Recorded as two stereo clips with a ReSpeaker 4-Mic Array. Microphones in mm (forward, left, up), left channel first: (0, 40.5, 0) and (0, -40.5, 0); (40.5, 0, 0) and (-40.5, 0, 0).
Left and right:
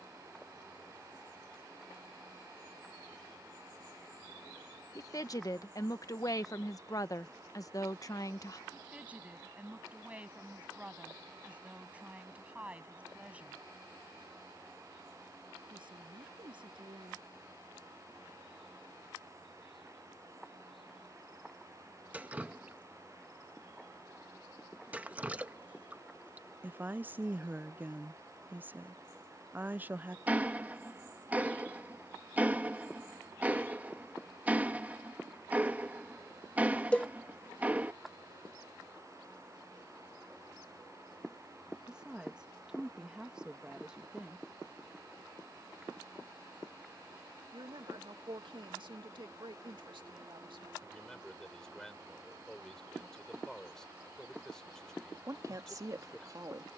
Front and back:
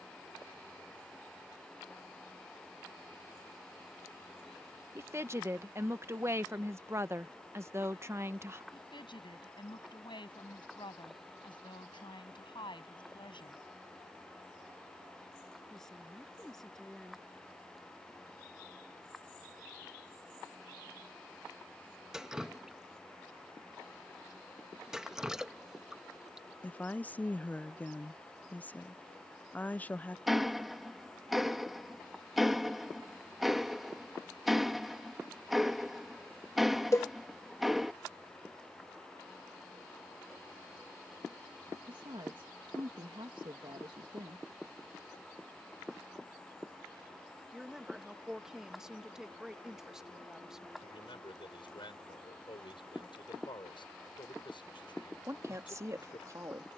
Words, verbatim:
He fidgeted and looked away from his brother, as though trying to he fidgeted and looked away from his brother, as though trying to hide his pleasure. "He said nothing, citoyen." "If I see her again," he said, "I shall have to..." Besides, don't be half so bad as you think. You remember how poor Cain seemed to take great interest in the latter stuff. He remembered that his grandfather always went to the forest for the Christmas tree. One can't see it for Polly.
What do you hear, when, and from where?
5.0 s a woman speaking: 130° left
8.7 s a woman speaking: 15° right
15.7 s a woman speaking: 85° right
22.1 s dripping: 110° right
26.6 s a woman speaking: 50° right
30.3 s ticking: 95° right
36.9 s a cowbell: 25° left
41.9 s a woman speaking: 170° right
47.5 s a woman speaking: 95° right
50.8 s a man speaking: 10° left
55.3 s a woman speaking: 130° right